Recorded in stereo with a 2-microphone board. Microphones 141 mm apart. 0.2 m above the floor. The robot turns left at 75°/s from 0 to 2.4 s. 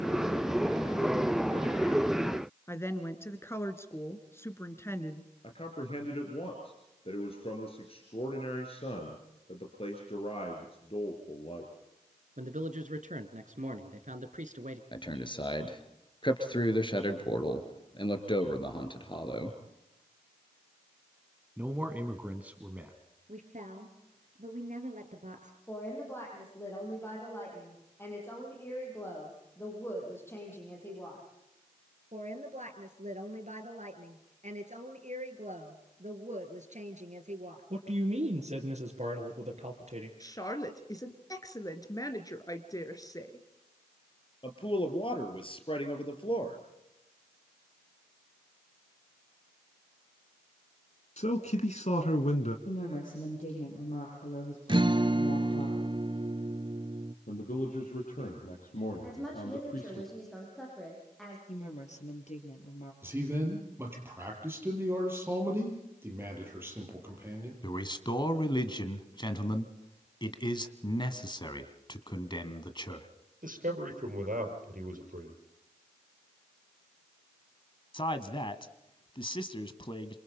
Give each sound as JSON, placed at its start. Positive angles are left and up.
{"t": 2.7, "sound": "a woman speaking", "side_deg": 20, "distance_m": 2.0}
{"t": 5.4, "sound": "a man speaking", "side_deg": 45, "distance_m": 3.5}
{"t": 12.4, "sound": "a man speaking", "side_deg": -65, "distance_m": 2.0}
{"t": 14.9, "sound": "a man speaking", "side_deg": 35, "distance_m": 3.0}
{"t": 21.6, "sound": "a man speaking", "side_deg": -10, "distance_m": 1.4}
{"t": 23.3, "sound": "a woman speaking", "side_deg": -65, "distance_m": 3.5}
{"t": 25.7, "sound": "a woman speaking", "side_deg": 15, "distance_m": 8.0}
{"t": 32.1, "sound": "a woman speaking", "side_deg": -60, "distance_m": 3.5}
{"t": 37.7, "sound": "a man speaking", "side_deg": -55, "distance_m": 3.5}
{"t": 40.2, "sound": "a woman speaking", "side_deg": 25, "distance_m": 2.5}
{"t": 44.4, "sound": "a man speaking", "side_deg": 40, "distance_m": 3.5}
{"t": 51.2, "sound": "a man speaking", "side_deg": 55, "distance_m": 1.8}
{"t": 52.6, "sound": "a woman speaking", "side_deg": 55, "distance_m": 7.5}
{"t": 54.7, "sound": "a guitar", "side_deg": -35, "distance_m": 0.8}
{"t": 57.3, "sound": "a man speaking", "side_deg": 75, "distance_m": 5.5}
{"t": 59.0, "sound": "a woman speaking", "side_deg": 0, "distance_m": 7.5}
{"t": 61.5, "sound": "a woman speaking", "side_deg": 55, "distance_m": 4.5}
{"t": 63.0, "sound": "a man speaking", "side_deg": -15, "distance_m": 6.5}
{"t": 67.6, "sound": "a man speaking", "side_deg": 35, "distance_m": 1.8}
{"t": 73.4, "sound": "a man speaking", "side_deg": -75, "distance_m": 5.5}
{"t": 77.9, "sound": "a man speaking", "side_deg": 35, "distance_m": 1.5}